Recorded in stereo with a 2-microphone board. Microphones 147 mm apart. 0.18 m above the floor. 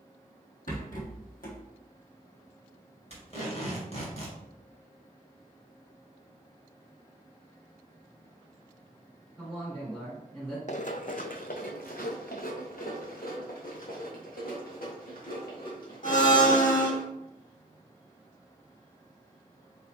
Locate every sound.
0.7 s a rattle: 70° left (ahead or behind), 1.7 m
3.1 s tape being pulled: 50° left (ahead or behind), 2.5 m
9.4 s a man speaking: 10° left (ahead or behind), 2 m
10.7 s running footsteps: 55° left (ahead or behind), 0.5 m; by 17.0 s 85° left, 3.5 m
16.0 s a blender: 65° left (ahead or behind), 1.9 m